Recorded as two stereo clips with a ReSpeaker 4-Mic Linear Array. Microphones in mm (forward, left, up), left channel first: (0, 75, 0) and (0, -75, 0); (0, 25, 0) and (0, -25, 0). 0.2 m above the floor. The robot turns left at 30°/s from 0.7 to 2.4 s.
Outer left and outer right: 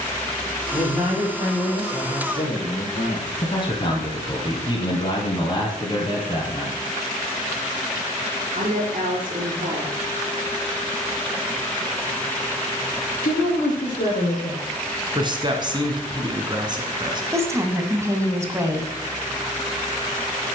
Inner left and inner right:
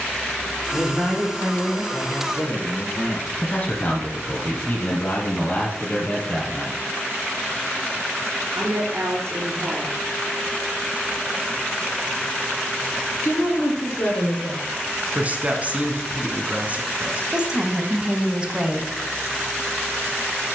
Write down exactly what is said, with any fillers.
The United States has women in the camp. Professor found difficulty feeding and driving the last to their bed that night. Unlike Alice in the Paul. Do you know how many people ever lived there? Her steps seemed pretty aggressive. This time her companion was great.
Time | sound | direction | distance
0.7 | a man speaking | 170° left | 5.5 m
3.4 | a man speaking | 30° left (ahead or behind) | 1.8 m
8.5 | a woman speaking | 65° right (ahead or behind) | 3 m
13.2 | a woman speaking | 55° left (ahead or behind) | 4 m
15.2 | a man speaking | 30° right (ahead or behind) | 1.7 m
17.3 | a woman speaking | 20° right (ahead or behind) | 1.4 m